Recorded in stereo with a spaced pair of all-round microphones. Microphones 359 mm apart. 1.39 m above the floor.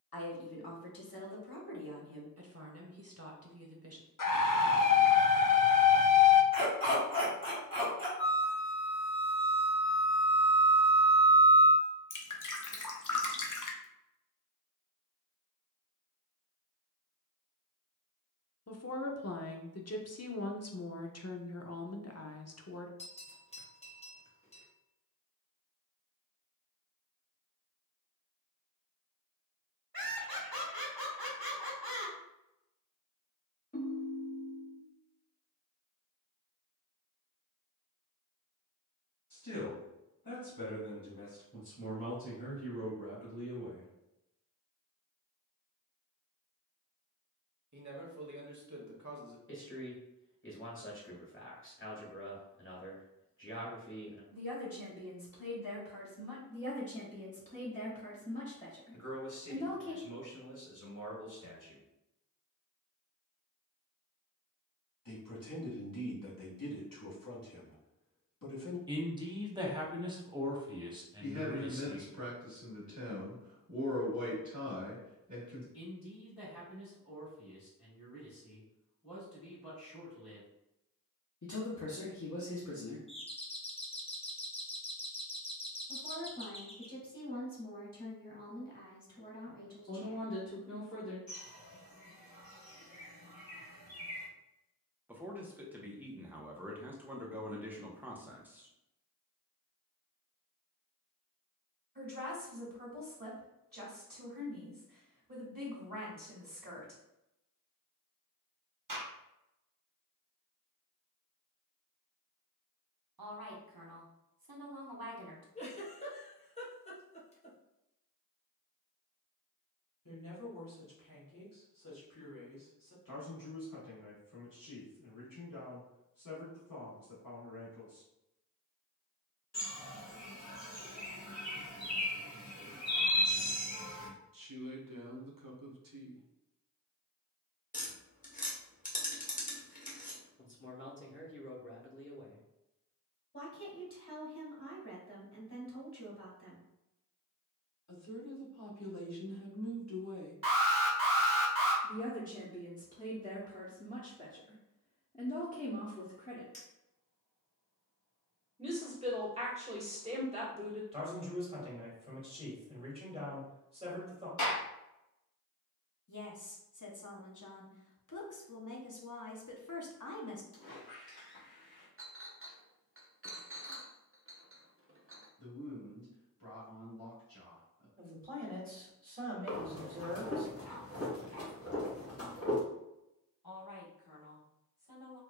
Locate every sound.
0.1 s a woman speaking: 80° left, 1.0 m
2.4 s a woman speaking: 40° right (ahead or behind), 0.8 m
4.2 s a scream: 60° left (ahead or behind), 0.6 m
6.5 s a dog barking: 15° left (ahead or behind), 1.2 m
8.2 s a flute: 15° left (ahead or behind), 0.8 m
12.1 s dripping: 60° left (ahead or behind), 0.6 m
18.7 s a woman speaking: 45° left (ahead or behind), 0.6 m
23.0 s a bell: 20° left (ahead or behind), 1.0 m
29.9 s laughter: 80° right, 1.2 m
33.7 s a ringtone: 25° left (ahead or behind), 0.9 m
39.3 s a man speaking: 80° left, 1.8 m
41.5 s a man speaking: 35° left (ahead or behind), 1.9 m
47.7 s a man speaking: 55° right (ahead or behind), 0.9 m
49.5 s a man speaking: 35° left (ahead or behind), 1.5 m
54.3 s a woman speaking: 65° left (ahead or behind), 2.0 m
56.5 s a woman speaking: 15° left (ahead or behind), 1.3 m
58.9 s a man speaking: 55° left (ahead or behind), 1.2 m
65.0 s a man speaking: 65° left (ahead or behind), 1.7 m
68.9 s a man speaking: 15° right (ahead or behind), 0.8 m
71.2 s a man speaking: 50° right (ahead or behind), 1.4 m
75.7 s a man speaking: 75° left (ahead or behind), 1.8 m
81.4 s a man speaking: 55° left (ahead or behind), 0.8 m
83.1 s a doorbell: 15° left (ahead or behind), 0.5 m
85.9 s a woman speaking: 25° left (ahead or behind), 1.5 m
89.9 s a woman speaking: 40° left (ahead or behind), 1.1 m
91.3 s a bird: 75° left (ahead or behind), 1.2 m
95.1 s a man speaking: 5° right (ahead or behind), 0.7 m
102.0 s a woman speaking: 25° right (ahead or behind), 1.5 m
108.9 s a gunshot: 60° right (ahead or behind), 0.9 m
113.2 s a woman speaking: 80° right, 0.8 m
115.5 s a giggle: 20° left (ahead or behind), 0.7 m
120.0 s a woman speaking: 65° left (ahead or behind), 1.4 m
123.0 s a man speaking: 65° left (ahead or behind), 1.2 m
129.5 s a bird: 50° left (ahead or behind), 1.3 m
134.3 s a woman speaking: 65° right (ahead or behind), 0.6 m
137.7 s tapping: 20° left (ahead or behind), 1.0 m
140.4 s a man speaking: 30° left (ahead or behind), 1.0 m
143.3 s a woman speaking: 35° left (ahead or behind), 1.6 m
147.9 s a woman speaking: 50° left (ahead or behind), 1.2 m
150.4 s an alarm: 65° right (ahead or behind), 1.5 m
151.8 s a woman speaking: 20° left (ahead or behind), 0.7 m
156.5 s a clink: 20° left (ahead or behind), 1.2 m
158.6 s a woman speaking: 15° right (ahead or behind), 1.4 m
160.9 s a man speaking: 15° right (ahead or behind), 1.6 m
164.4 s a gunshot: 55° left (ahead or behind), 1.0 m
166.1 s a woman speaking: 55° left (ahead or behind), 0.8 m
170.5 s a squeak: 80° left, 1.3 m
172.0 s a clink: 40° right (ahead or behind), 0.5 m
175.4 s a man speaking: 65° left (ahead or behind), 1.7 m
178.0 s a man speaking: 25° right (ahead or behind), 1.5 m
179.5 s breathing: 40° left (ahead or behind), 1.0 m
183.4 s a woman speaking: 85° left, 1.4 m